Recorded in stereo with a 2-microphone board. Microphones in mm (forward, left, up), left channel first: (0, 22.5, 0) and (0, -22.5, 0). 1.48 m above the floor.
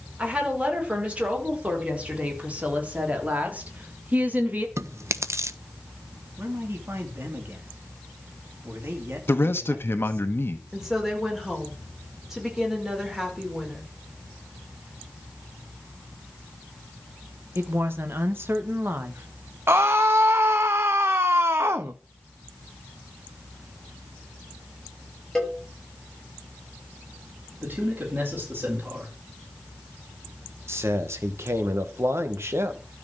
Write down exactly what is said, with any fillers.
I had a letter from Mister Oglethorpe yesterday, Priscilla said at last. He is in Viet... Where might he find them again? Were they yet... The rest of him underneath. And so they went home to begin another happy winter. It was an uncertain life. Oh! The tunic of Nessus the Centaur. Says he came in a flying ship.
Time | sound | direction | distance
0.2 | a woman speaking | 25° right (ahead or behind) | 5.5 m
4.8 | chewing | 80° right | 0.7 m
6.4 | a man speaking | 55° right (ahead or behind) | 3.5 m
9.3 | a man speaking | 55° left (ahead or behind) | 1.1 m
10.7 | a woman speaking | 10° right (ahead or behind) | 5 m
17.6 | a woman speaking | 55° right (ahead or behind) | 1.6 m
19.7 | a scream | 60° right (ahead or behind) | 0.7 m
25.4 | a cowbell | 10° left (ahead or behind) | 8.5 m
27.6 | a man speaking | 40° right (ahead or behind) | 4 m
30.7 | a man speaking | 70° right (ahead or behind) | 1.8 m